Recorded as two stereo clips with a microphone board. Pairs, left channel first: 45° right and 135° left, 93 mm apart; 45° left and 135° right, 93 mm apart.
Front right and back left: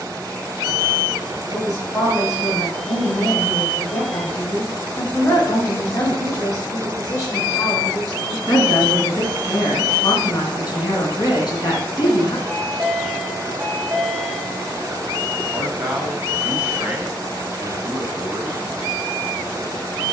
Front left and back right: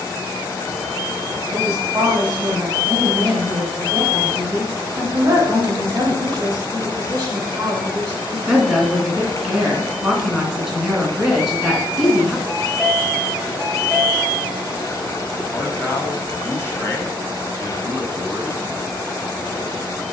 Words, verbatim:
It was always for any man who would forget that duty and promote much of his own interest in the position of power in which he stood there with a bit air, walking on such a narrow bridge that he did not. Art thou constrained in a new authority?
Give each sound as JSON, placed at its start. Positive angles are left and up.
{"t": 1.5, "sound": "a woman speaking", "azimuth_deg": -95, "distance_m": 3.5}
{"t": 8.5, "sound": "a woman speaking", "azimuth_deg": -50, "distance_m": 2.5}
{"t": 12.5, "sound": "a chime", "azimuth_deg": 125, "distance_m": 1.6}
{"t": 15.5, "sound": "a man speaking", "azimuth_deg": 75, "distance_m": 1.6}